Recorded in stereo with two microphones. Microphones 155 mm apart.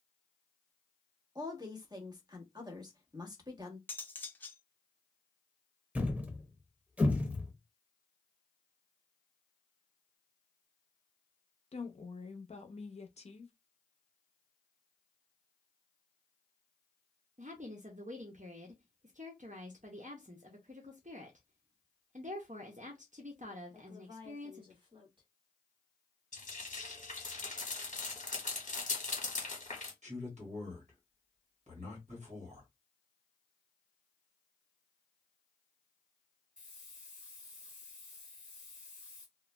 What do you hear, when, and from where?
1.4 s a woman speaking: 25° right (ahead or behind), 1.0 m
3.9 s cutlery clinking: 10° left (ahead or behind), 0.6 m
6.0 s a thud: 10° right (ahead or behind), 0.6 m
11.7 s a woman speaking: 40° left (ahead or behind), 0.5 m
17.4 s a woman speaking: 50° right (ahead or behind), 0.6 m
23.7 s a woman speaking: 30° right (ahead or behind), 1.5 m
26.3 s frying: 50° left (ahead or behind), 1.2 m
30.0 s a man speaking: 45° right (ahead or behind), 1.5 m
36.6 s a hiss: 5° right (ahead or behind), 1.6 m